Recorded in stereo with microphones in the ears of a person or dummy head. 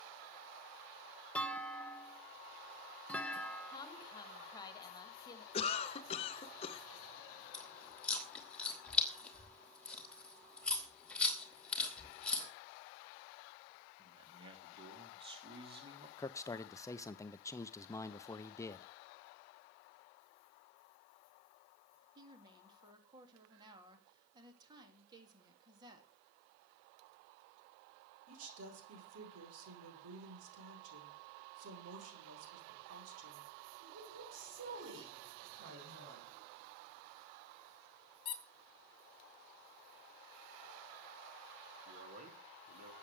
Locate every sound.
1.4 s a clunk: 5° left (ahead or behind), 1.1 m
3.7 s a woman speaking: 25° left (ahead or behind), 1.7 m
5.5 s a cough: 35° left (ahead or behind), 1.4 m
7.5 s chewing: 5° left (ahead or behind), 2.5 m
14.0 s a man speaking: 25° right (ahead or behind), 2.5 m
16.2 s a man speaking: 15° left (ahead or behind), 0.7 m
22.1 s a woman speaking: 25° right (ahead or behind), 2.5 m
28.3 s a woman speaking: 80° right, 5.5 m
33.8 s a woman speaking: 85° right, 5 m
38.2 s a squeak: 30° left (ahead or behind), 1.8 m
41.9 s a man speaking: 45° right (ahead or behind), 3 m